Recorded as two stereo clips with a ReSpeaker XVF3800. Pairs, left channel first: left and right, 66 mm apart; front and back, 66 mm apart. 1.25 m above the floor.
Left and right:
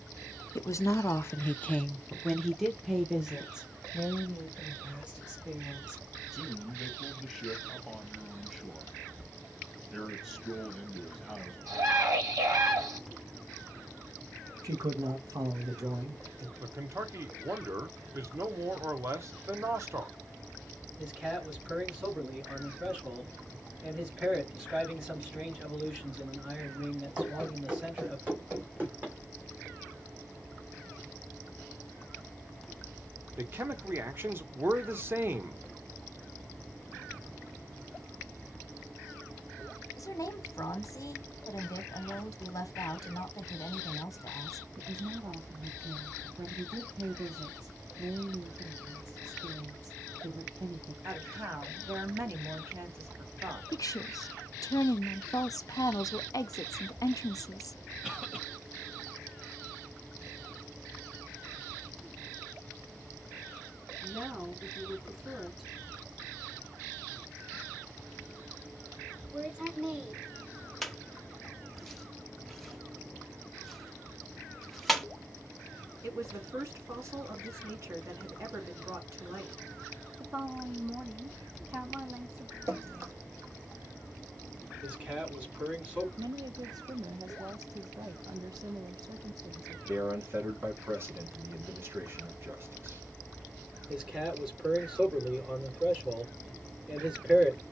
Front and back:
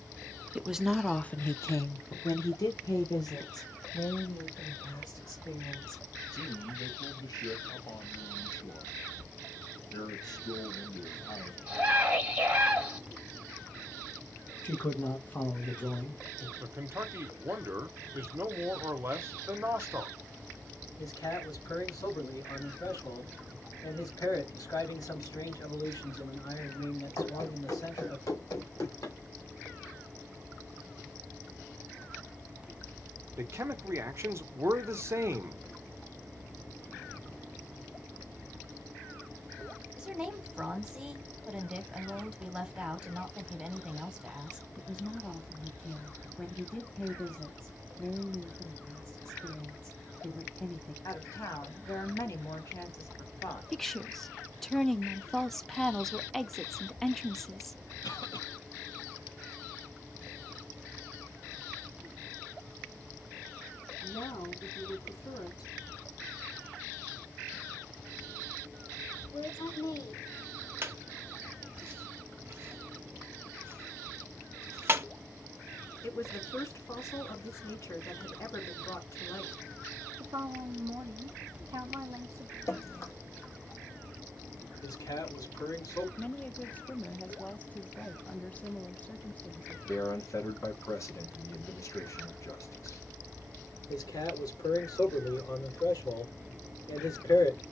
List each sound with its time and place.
0.6 s a woman speaking: 110° left, 0.6 m; by 6.0 s 15° right, 3 m
6.3 s a man speaking: 5° right, 1.7 m
11.7 s a scream: 110° right, 1.0 m
14.6 s a man speaking: 60° right, 1.5 m
16.6 s a man speaking: 130° right, 0.9 m
21.0 s a man speaking: 20° right, 3.5 m
27.2 s running footsteps: 15° right, 3.5 m; by 29.2 s 30° right, 2.5 m
33.4 s a man speaking: 140° right, 0.9 m
40.0 s a woman speaking: 105° left, 0.9 m
44.8 s a woman speaking: 70° right, 1.3 m
51.0 s a woman speaking: 40° right, 2.5 m
53.7 s a woman speaking: 85° left, 0.5 m
58.0 s a cough: 10° right, 1.8 m
64.0 s a woman speaking: 5° right, 2.5 m
69.3 s a woman speaking: 15° right, 3.5 m
70.8 s a squeak: straight behind, 0.7 m
76.0 s a woman speaking: 45° right, 2.5 m
80.2 s a woman speaking: 155° right, 0.7 m
82.7 s dripping: 40° right, 1.1 m
84.8 s a man speaking: 20° right, 4 m
86.2 s a woman speaking: 70° right, 0.7 m
89.9 s a man speaking: 35° right, 1.3 m
93.9 s a man speaking: 15° right, 4 m